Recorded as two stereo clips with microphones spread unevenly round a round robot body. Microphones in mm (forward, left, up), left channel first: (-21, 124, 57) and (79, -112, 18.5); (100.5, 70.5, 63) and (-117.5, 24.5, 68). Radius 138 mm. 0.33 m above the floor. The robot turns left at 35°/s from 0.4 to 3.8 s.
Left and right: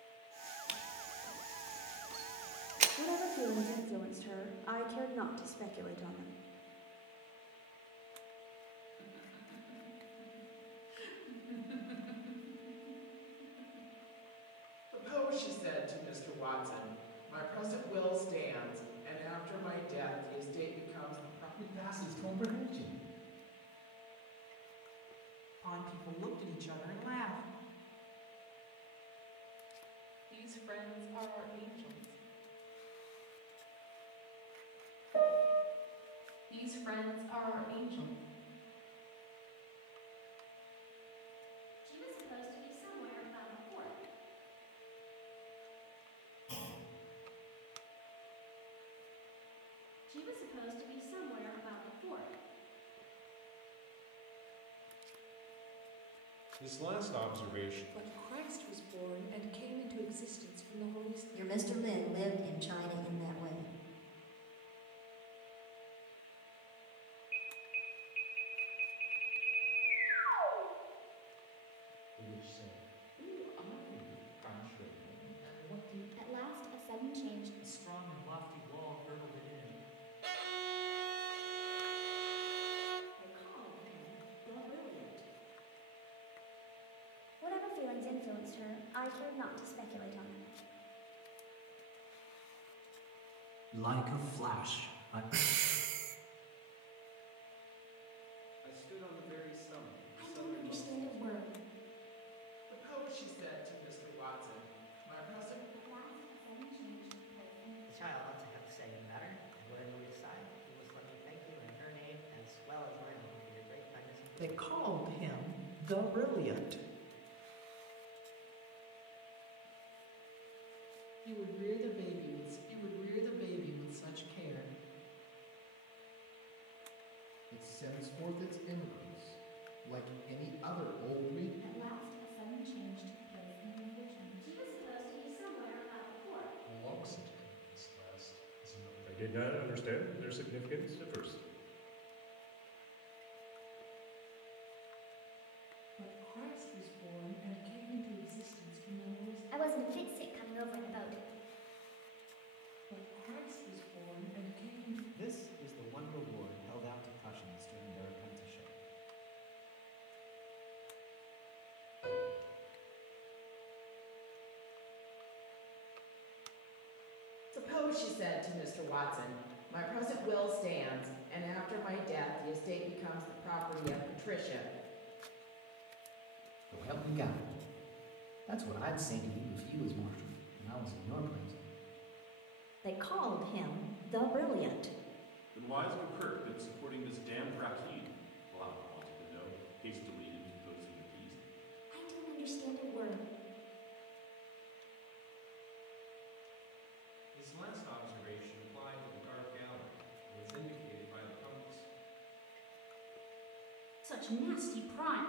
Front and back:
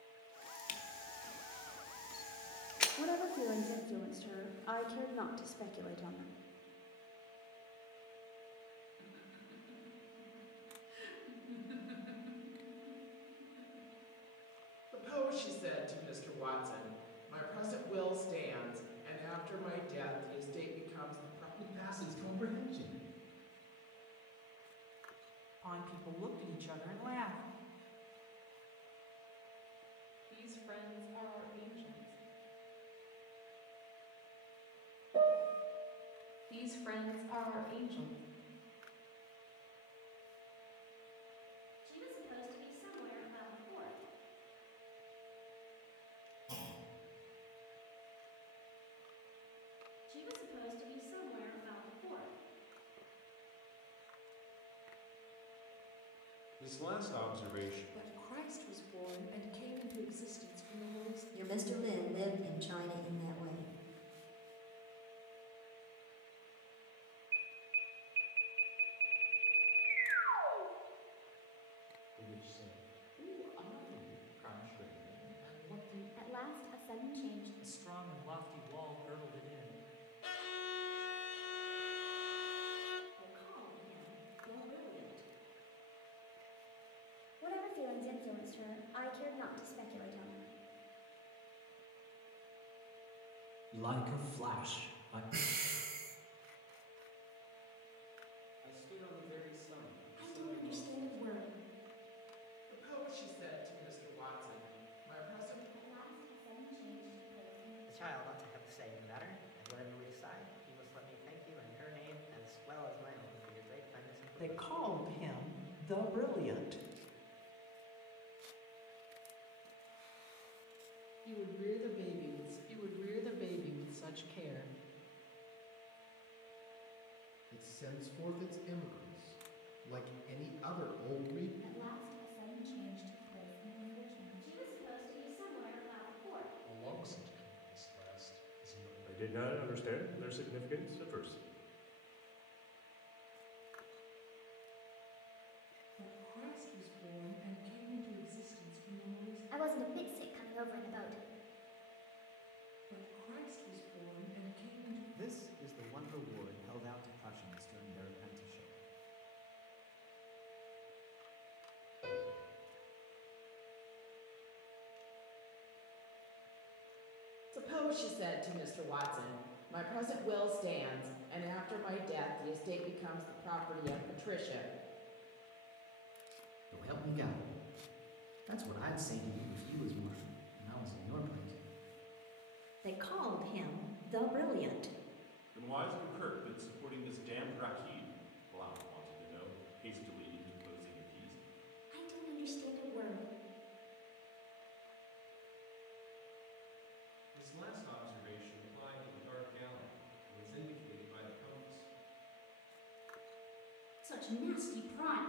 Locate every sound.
0.7 s a camera shutter: 5° left, 0.7 m; by 2.9 s 75° right, 0.7 m
3.0 s a woman speaking: 55° left, 0.8 m; by 6.4 s 25° left, 0.8 m
9.0 s laughter: 155° left, 2.5 m
14.9 s a woman speaking: 100° left, 3.5 m
21.6 s a man speaking: 165° right, 2 m
25.6 s a woman speaking: 115° left, 1.4 m
30.3 s a woman speaking: 140° right, 1.3 m
35.1 s a piano: 120° left, 1.2 m
36.5 s a woman speaking: 100° left, 1.4 m
41.8 s a woman speaking: 160° left, 2.5 m
46.5 s a clunk: 120° left, 1.6 m
50.1 s a woman speaking: 135° left, 3.5 m
56.6 s a man speaking: 40° right, 1.0 m
57.9 s a woman speaking: 45° right, 1.0 m
61.3 s a woman speaking: 140° left, 1.7 m
67.3 s an alarm: straight behind, 0.8 m
72.2 s a man speaking: 80° left, 1.6 m
76.2 s a woman speaking: 65° right, 0.9 m
77.6 s a man speaking: 100° left, 1.3 m
80.2 s a violin: 20° right, 0.6 m
83.2 s a woman speaking: 140° left, 3 m
87.4 s a woman speaking: 70° left, 1.7 m
93.7 s a man speaking: 135° left, 1.5 m
95.3 s breathing: 115° right, 0.5 m
98.6 s a man speaking: 130° left, 3 m
100.2 s a woman speaking: 170° left, 2 m
102.7 s a woman speaking: 85° left, 3.5 m
105.7 s a woman speaking: 115° left, 1.6 m
107.9 s a man speaking: 100° left, 1.3 m
114.4 s a woman speaking: 75° right, 1.3 m
121.2 s a woman speaking: 50° left, 1.7 m
122.7 s a woman speaking: 95° left, 1.3 m
127.5 s a man speaking: 60° left, 1.8 m
131.6 s a woman speaking: 70° left, 2.5 m
134.4 s a woman speaking: 115° left, 3.5 m
136.7 s a man speaking: 105° left, 2 m
139.0 s a man speaking: 80° left, 1.4 m
146.0 s a woman speaking: 165° right, 2 m
149.5 s a woman speaking: 135° left, 1.3 m
152.9 s a woman speaking: 175° right, 2 m
155.1 s a man speaking: 140° left, 0.9 m
162.0 s a piano: 100° left, 2.5 m
167.5 s a woman speaking: 145° left, 1.0 m
173.9 s a thud: 75° right, 0.8 m
176.7 s a man speaking: 175° right, 2.0 m
182.8 s a woman speaking: 170° right, 1.0 m
185.6 s a man speaking: 135° left, 2.5 m
191.9 s a woman speaking: 170° left, 1.8 m
197.3 s a man speaking: 165° left, 2.5 m
204.0 s a woman speaking: 35° left, 1.5 m